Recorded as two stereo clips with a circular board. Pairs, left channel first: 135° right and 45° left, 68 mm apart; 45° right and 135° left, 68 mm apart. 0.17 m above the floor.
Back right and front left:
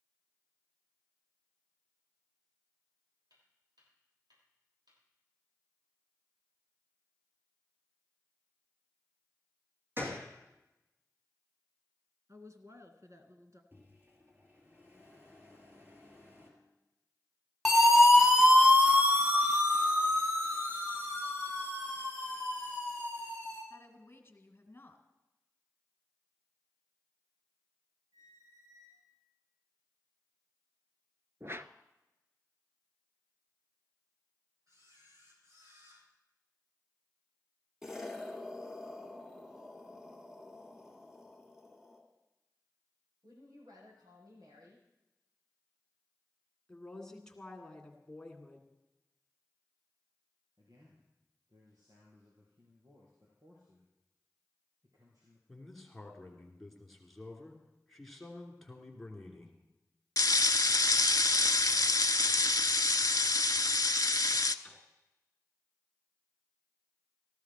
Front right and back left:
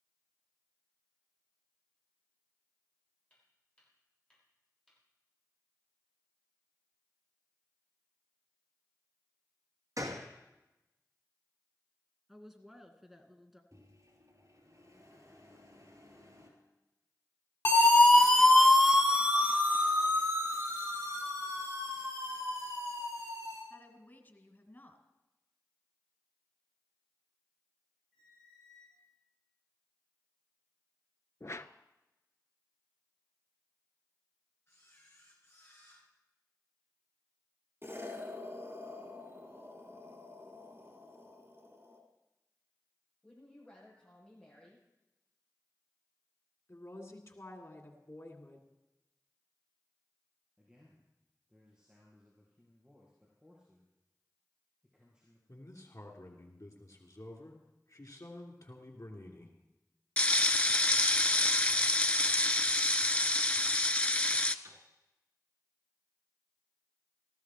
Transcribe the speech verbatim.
I was wild for that little dog. That I would wager you have not. Wouldn't you rather call me Mary? The rosy twilight of boyhood. Again, there's a sound as of a human voice, but horses. It comes from the... When this heart-rending business was over, she summoned Tony Bernini.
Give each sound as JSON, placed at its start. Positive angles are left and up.
{"t": 3.3, "sound": "footsteps", "azimuth_deg": 25, "distance_m": 8.0}
{"t": 10.0, "sound": "a gunshot", "azimuth_deg": 100, "distance_m": 1.9}
{"t": 12.3, "sound": "a woman speaking", "azimuth_deg": 50, "distance_m": 1.7}
{"t": 13.7, "sound": "a microwave", "azimuth_deg": 105, "distance_m": 3.0}
{"t": 17.6, "sound": "a siren", "azimuth_deg": -50, "distance_m": 2.5}
{"t": 23.7, "sound": "a woman speaking", "azimuth_deg": -90, "distance_m": 1.8}
{"t": 28.1, "sound": "a squeak", "azimuth_deg": 35, "distance_m": 4.5}
{"t": 31.4, "sound": "a whoosh", "azimuth_deg": -5, "distance_m": 0.5}
{"t": 34.7, "sound": "a camera shutter", "azimuth_deg": 5, "distance_m": 8.0}
{"t": 37.8, "sound": "an explosion", "azimuth_deg": 125, "distance_m": 1.8}
{"t": 43.2, "sound": "a woman speaking", "azimuth_deg": 30, "distance_m": 7.0}
{"t": 46.7, "sound": "a woman speaking", "azimuth_deg": -60, "distance_m": 1.9}
{"t": 50.6, "sound": "a man speaking", "azimuth_deg": 55, "distance_m": 4.0}
{"t": 55.5, "sound": "a man speaking", "azimuth_deg": -50, "distance_m": 3.0}
{"t": 60.2, "sound": "frying", "azimuth_deg": -115, "distance_m": 0.5}
{"t": 64.7, "sound": "a piano", "azimuth_deg": 145, "distance_m": 2.5}